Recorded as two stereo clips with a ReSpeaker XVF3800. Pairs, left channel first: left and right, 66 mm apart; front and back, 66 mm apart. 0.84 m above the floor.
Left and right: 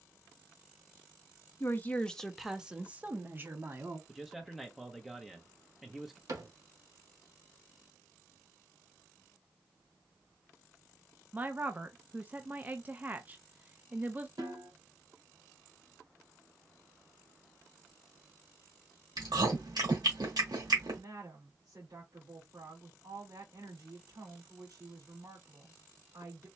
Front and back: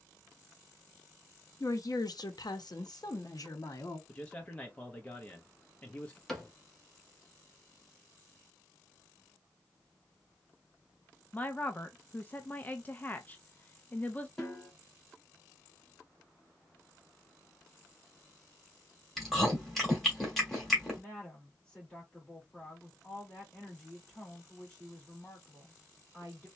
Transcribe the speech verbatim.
Your years surpass in some measure my own. But just after nightfall, they got in, and he was... My Robert, who set my egg to hatch, and it was... Madam, said Doctor Bullfrog with all that energy of tone for which he was remarkable, I do...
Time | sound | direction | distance
1.6 | a woman speaking | 40° left | 0.7 m
4.1 | a man speaking | 15° right | 0.8 m
6.3 | a cupboard door | 85° right | 1.6 m
11.3 | a woman speaking | 50° right | 0.6 m
14.4 | a snare drum | 85° right | 2.5 m
19.2 | chewing | 85° right | 1.9 m
20.9 | a woman speaking | 75° right | 2 m